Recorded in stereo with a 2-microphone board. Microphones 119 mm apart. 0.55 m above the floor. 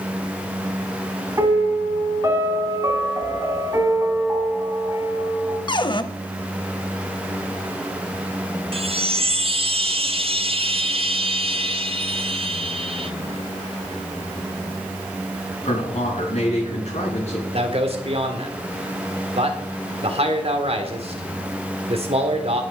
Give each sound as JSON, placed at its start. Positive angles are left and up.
{"t": 1.4, "sound": "a piano", "side_deg": -25, "distance_m": 3.0}
{"t": 5.7, "sound": "a cupboard door", "side_deg": 40, "distance_m": 0.7}
{"t": 8.7, "sound": "a chime", "side_deg": -50, "distance_m": 0.7}
{"t": 15.6, "sound": "a man speaking", "side_deg": 65, "distance_m": 6.5}
{"t": 17.5, "sound": "a man speaking", "side_deg": -55, "distance_m": 1.9}